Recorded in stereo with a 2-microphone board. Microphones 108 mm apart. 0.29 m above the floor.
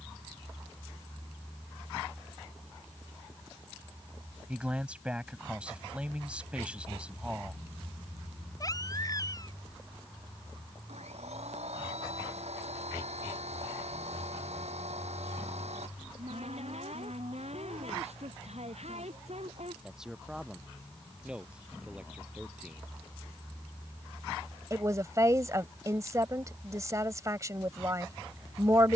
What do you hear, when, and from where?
4.5 s a man speaking: 10° right (ahead or behind)
8.6 s a baby crying: 35° left (ahead or behind)
10.9 s a blender: 80° right
16.0 s a cupboard door: 75° right (ahead or behind)
19.8 s a man speaking: 5° right (ahead or behind)
21.2 s a man speaking: 10° right (ahead or behind)
24.7 s a woman speaking: 30° right (ahead or behind)